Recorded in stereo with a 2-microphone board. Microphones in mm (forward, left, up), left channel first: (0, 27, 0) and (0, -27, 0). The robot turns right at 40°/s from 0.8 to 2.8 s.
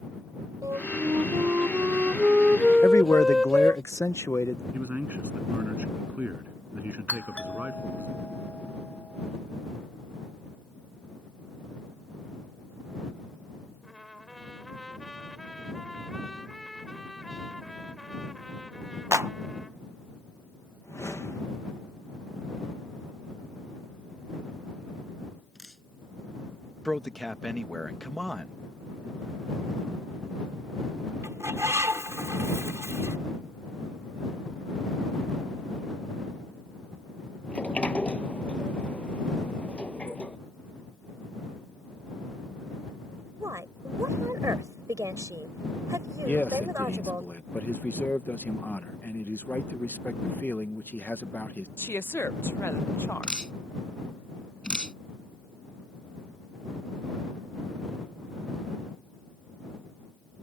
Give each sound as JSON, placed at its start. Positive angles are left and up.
{"t": 0.6, "sound": "a flute", "azimuth_deg": -85}
{"t": 2.8, "sound": "a man speaking", "side_deg": 60}
{"t": 4.7, "sound": "a man speaking", "side_deg": -30}
{"t": 7.1, "sound": "a doorbell", "side_deg": 25}
{"t": 13.8, "sound": "a trumpet", "side_deg": -5}
{"t": 19.1, "sound": "a clap", "side_deg": -65}
{"t": 20.8, "sound": "a whoosh", "side_deg": 65}
{"t": 25.6, "sound": "dripping", "side_deg": -5}
{"t": 26.9, "sound": "a man speaking", "side_deg": 15}
{"t": 31.2, "sound": "a bird", "side_deg": -65}
{"t": 37.5, "sound": "a sliding door", "side_deg": 20}
{"t": 43.4, "sound": "a woman speaking", "side_deg": -85}
{"t": 46.2, "sound": "a man speaking", "side_deg": 30}
{"t": 51.8, "sound": "a woman speaking", "side_deg": 45}
{"t": 53.2, "sound": "dripping", "side_deg": 15}